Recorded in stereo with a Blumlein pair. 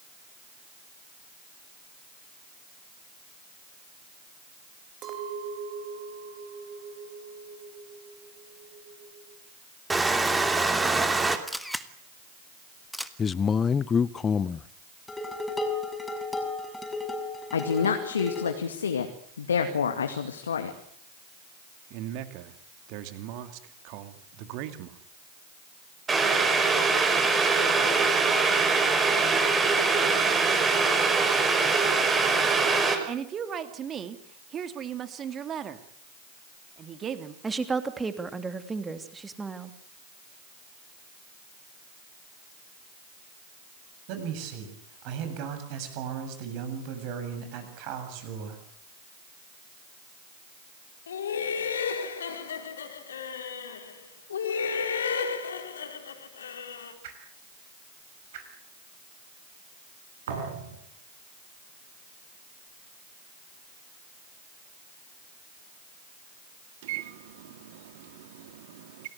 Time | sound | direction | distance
5.0 | a clink | 30° right | 3 m
9.9 | crushing | 10° right | 2.5 m
11.5 | a camera shutter | straight ahead | 1.6 m
13.2 | a man speaking | 20° left | 0.7 m
15.1 | dishes clattering | 10° left | 6.5 m
17.5 | a woman speaking | 70° left | 2.5 m
21.9 | a man speaking | 45° right | 3 m
26.1 | boiling | 15° right | 5.5 m
33.1 | a woman speaking | 25° right | 2.5 m
37.4 | a woman speaking | 10° right | 2.5 m
44.1 | a man speaking | 45° right | 7.5 m
51.1 | laughter | 65° left | 4.5 m
57.0 | a whoosh | 55° right | 5 m
60.3 | a thud | 60° right | 7.5 m
66.8 | a microwave | 50° right | 2 m